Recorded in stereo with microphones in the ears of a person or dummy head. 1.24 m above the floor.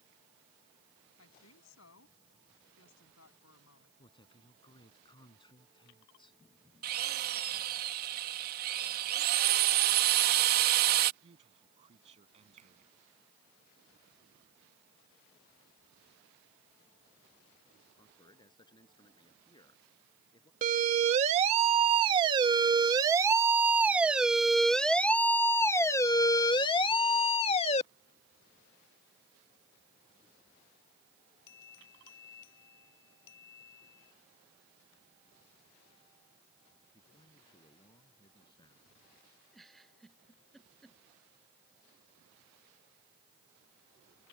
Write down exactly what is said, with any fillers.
I think so. Justin thought for a moment. Whatever your great country intends. Beautiful creature entered. Awkward as such an instrument may appear. It was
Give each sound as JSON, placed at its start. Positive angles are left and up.
{"t": 1.2, "sound": "a woman speaking", "side_deg": 70}
{"t": 4.0, "sound": "a woman speaking", "side_deg": 25}
{"t": 6.8, "sound": "a drill", "side_deg": -55}
{"t": 11.2, "sound": "a man speaking", "side_deg": -35}
{"t": 12.6, "sound": "a finger snap", "side_deg": -45}
{"t": 18.0, "sound": "a man speaking", "side_deg": 20}
{"t": 20.6, "sound": "a siren", "side_deg": -40}
{"t": 31.5, "sound": "a bell", "side_deg": 70}
{"t": 36.9, "sound": "a man speaking", "side_deg": 25}
{"t": 39.5, "sound": "a giggle", "side_deg": 5}